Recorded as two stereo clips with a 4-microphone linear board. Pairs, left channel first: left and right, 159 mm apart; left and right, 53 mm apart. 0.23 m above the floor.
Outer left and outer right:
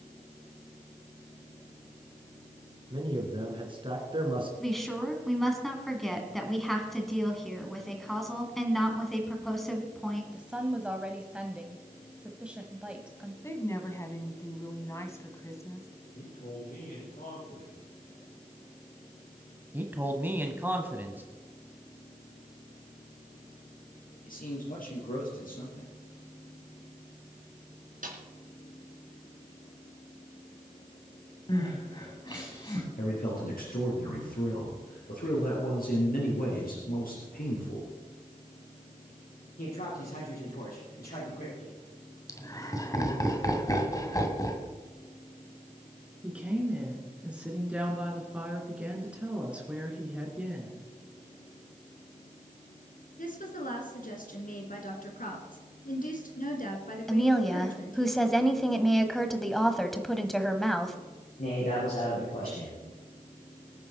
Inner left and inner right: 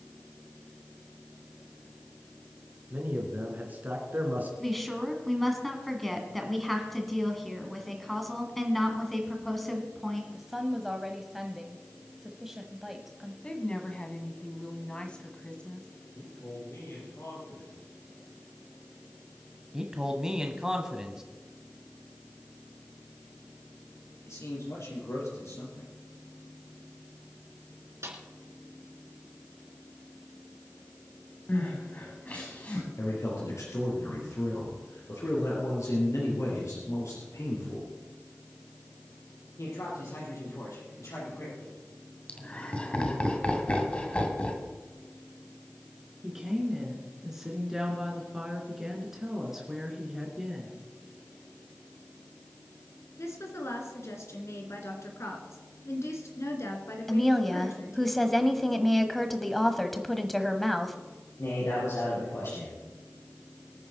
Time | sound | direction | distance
2.9 | a man speaking | 35° right (ahead or behind) | 3 m
4.6 | a woman speaking | centre (ahead or behind) | 2 m
10.3 | a woman speaking | 10° right (ahead or behind) | 1.1 m
13.4 | a woman speaking | 20° left (ahead or behind) | 1.5 m
16.1 | a man speaking | 75° left (ahead or behind) | 8 m
19.7 | a man speaking | 15° right (ahead or behind) | 1.2 m
24.2 | a man speaking | 65° left (ahead or behind) | 5 m
28.0 | a snare drum | 65° right (ahead or behind) | 2.5 m
31.5 | crying | 30° left (ahead or behind) | 5.5 m
33.0 | a man speaking | 75° left (ahead or behind) | 4.5 m
39.6 | a man speaking | 80° left | 7 m
42.3 | laughter | 25° left (ahead or behind) | 2.0 m
46.2 | a woman speaking | 10° right (ahead or behind) | 3.5 m
53.2 | a woman speaking | 65° left (ahead or behind) | 2.5 m
57.1 | a woman speaking | centre (ahead or behind) | 1.1 m
61.4 | a man speaking | 70° left (ahead or behind) | 6 m